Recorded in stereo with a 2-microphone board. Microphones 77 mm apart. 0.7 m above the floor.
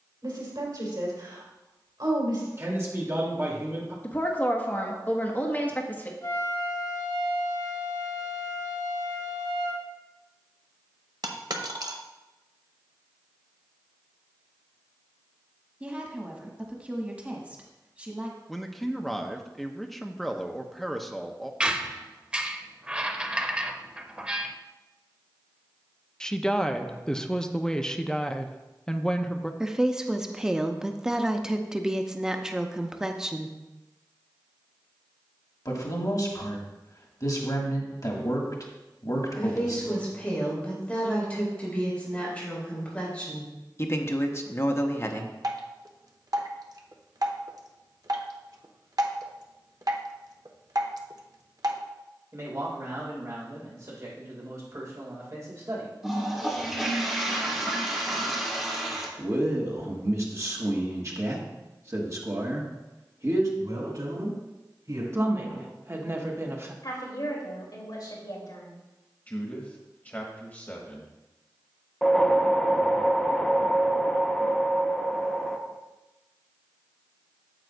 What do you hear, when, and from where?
0.2 s a woman speaking: 70° right (ahead or behind), 3 m
2.6 s a man speaking: 35° right (ahead or behind), 2.5 m
4.0 s a woman speaking: 25° left (ahead or behind), 1.1 m
6.2 s a flute: 50° left (ahead or behind), 1.6 m
11.2 s a dropped coin: 70° right (ahead or behind), 0.9 m
15.8 s a woman speaking: 20° right (ahead or behind), 1.2 m
18.5 s a man speaking: centre (ahead or behind), 0.7 m
21.6 s a squeak: 15° right (ahead or behind), 0.5 m
26.2 s a woman speaking: 10° left (ahead or behind), 0.6 m
29.6 s a woman speaking: 10° right (ahead or behind), 0.6 m
35.6 s a man speaking: 50° left (ahead or behind), 1.5 m
39.4 s a woman speaking: 15° left (ahead or behind), 4 m
43.8 s a man speaking: 35° left (ahead or behind), 0.8 m
45.4 s dripping: 60° right (ahead or behind), 0.8 m
52.3 s a man speaking: 45° right (ahead or behind), 3.5 m
56.0 s a toilet flushing: 5° right (ahead or behind), 1.5 m
59.2 s a man speaking: 45° right (ahead or behind), 1.5 m
63.6 s a man speaking: 65° right (ahead or behind), 3 m
65.1 s a woman speaking: 35° right (ahead or behind), 1.2 m
66.8 s a woman speaking: 65° left (ahead or behind), 3 m
69.3 s a man speaking: 25° left (ahead or behind), 1.1 m
72.0 s a whoosh: 5° left (ahead or behind), 0.8 m